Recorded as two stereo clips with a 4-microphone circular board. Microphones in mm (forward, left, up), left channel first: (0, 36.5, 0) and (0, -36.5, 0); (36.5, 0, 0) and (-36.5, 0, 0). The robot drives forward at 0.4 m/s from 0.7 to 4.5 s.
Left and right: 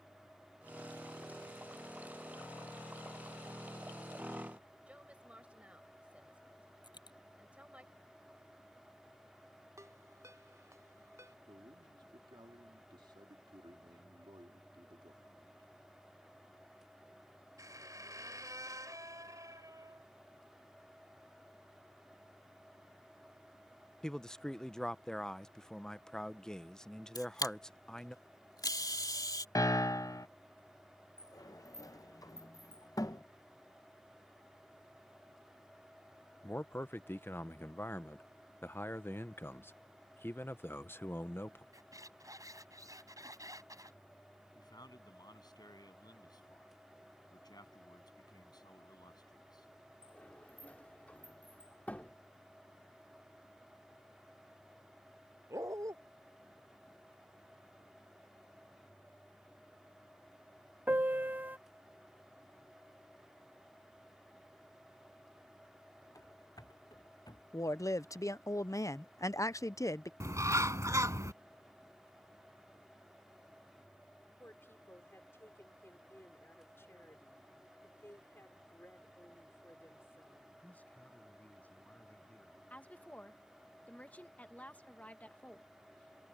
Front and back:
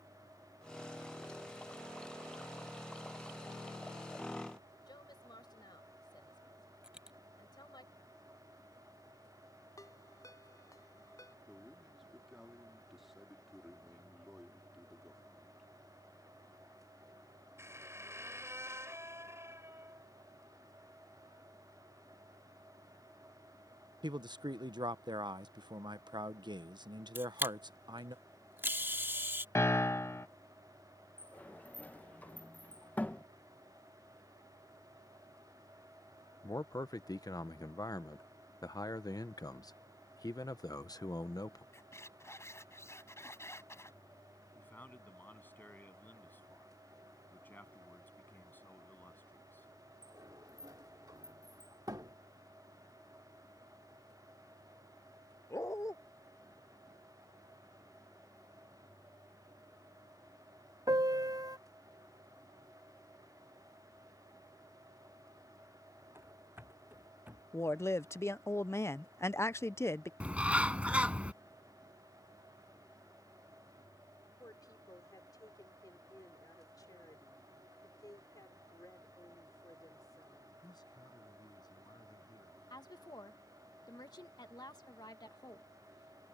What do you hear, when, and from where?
4.9 s a woman speaking: 15° right
6.8 s a dropped coin: 100° left
9.8 s a ringtone: 40° right
11.5 s a man speaking: 95° right
17.6 s a squeak: 130° right
24.0 s a man speaking: 170° left
27.1 s a camera shutter: 120° left
29.6 s a piano: 50° left
31.2 s a sliding door: 65° left
36.4 s a man speaking: 30° left
41.7 s a squeak: 50° right
44.5 s a man speaking: 65° left
50.0 s a sliding door: 160° left
55.5 s a dog barking: 45° right
60.9 s a piano: 155° right
66.2 s running footsteps: 125° left; by 67.4 s 115° left
67.5 s a woman speaking: 50° left
70.2 s a bird: 115° right
74.4 s a woman speaking: 35° left
80.6 s a man speaking: 20° left
82.7 s a woman speaking: 20° left